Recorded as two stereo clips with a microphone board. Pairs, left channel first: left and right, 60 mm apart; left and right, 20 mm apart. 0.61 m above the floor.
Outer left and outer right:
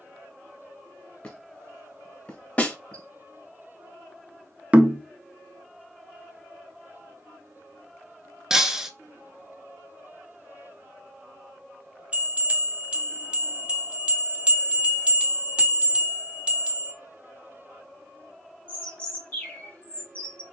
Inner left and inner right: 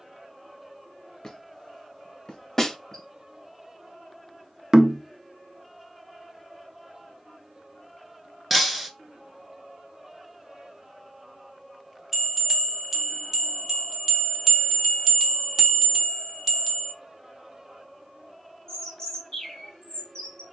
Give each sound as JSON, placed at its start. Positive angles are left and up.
{"t": 1.2, "sound": "a squeak", "side_deg": 20, "distance_m": 1.3}
{"t": 2.6, "sound": "a snare drum", "side_deg": 25, "distance_m": 0.6}
{"t": 4.7, "sound": "knocking", "side_deg": -30, "distance_m": 0.5}
{"t": 8.5, "sound": "breaking glass", "side_deg": -5, "distance_m": 0.6}
{"t": 12.1, "sound": "a bell", "side_deg": -20, "distance_m": 1.0}
{"t": 18.7, "sound": "a bird", "side_deg": 20, "distance_m": 2.0}